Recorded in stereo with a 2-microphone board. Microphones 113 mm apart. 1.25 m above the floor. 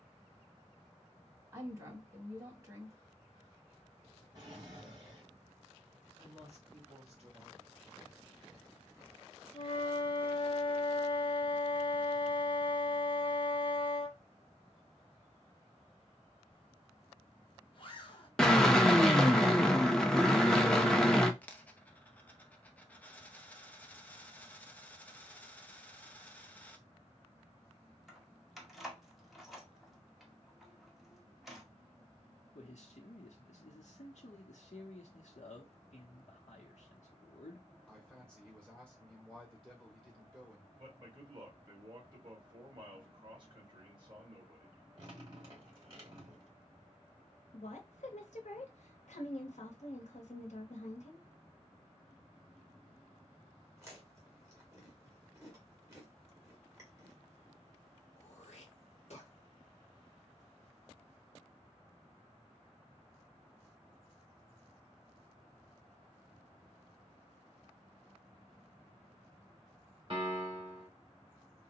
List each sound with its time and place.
1.5 s a woman speaking: 25° right (ahead or behind), 1.7 m
4.3 s a drawer: 35° right (ahead or behind), 1.7 m
6.2 s a woman speaking: 55° right (ahead or behind), 1.8 m
9.5 s a flute: 45° left (ahead or behind), 0.6 m
16.5 s a zipper: 45° left (ahead or behind), 0.9 m
18.4 s a drill: 5° left (ahead or behind), 0.6 m
21.4 s a dropped coin: 15° left (ahead or behind), 0.6 m
28.1 s keys jangling: centre (ahead or behind), 0.9 m
32.5 s a man speaking: 70° left (ahead or behind), 0.8 m
37.9 s a man speaking: 10° right (ahead or behind), 1.2 m
40.8 s a man speaking: 40° right (ahead or behind), 1.8 m
45.0 s dripping: 40° right (ahead or behind), 2.5 m
47.5 s a woman speaking: 75° left (ahead or behind), 0.9 m
53.8 s chewing: 20° right (ahead or behind), 1.3 m
58.2 s throat clearing: 65° left (ahead or behind), 1.2 m
70.1 s a piano: 45° right (ahead or behind), 2 m